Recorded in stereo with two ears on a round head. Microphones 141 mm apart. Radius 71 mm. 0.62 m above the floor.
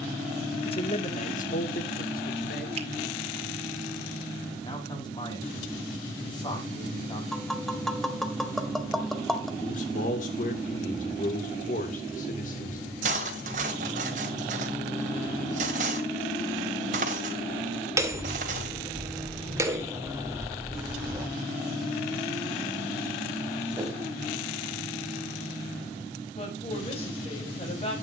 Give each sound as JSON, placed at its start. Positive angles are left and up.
{"t": 0.7, "sound": "a man speaking", "side_deg": 35, "distance_m": 0.8}
{"t": 2.8, "sound": "a finger snap", "side_deg": -45, "distance_m": 2.0}
{"t": 4.6, "sound": "a man speaking", "side_deg": 30, "distance_m": 4.5}
{"t": 7.3, "sound": "tapping", "side_deg": 0, "distance_m": 0.9}
{"t": 9.6, "sound": "a man speaking", "side_deg": 50, "distance_m": 2.5}
{"t": 13.0, "sound": "cutlery clinking", "side_deg": -50, "distance_m": 1.7}
{"t": 18.0, "sound": "hammering", "side_deg": -20, "distance_m": 2.0}
{"t": 23.8, "sound": "a whoosh", "side_deg": -15, "distance_m": 1.2}
{"t": 26.3, "sound": "a woman speaking", "side_deg": 40, "distance_m": 4.5}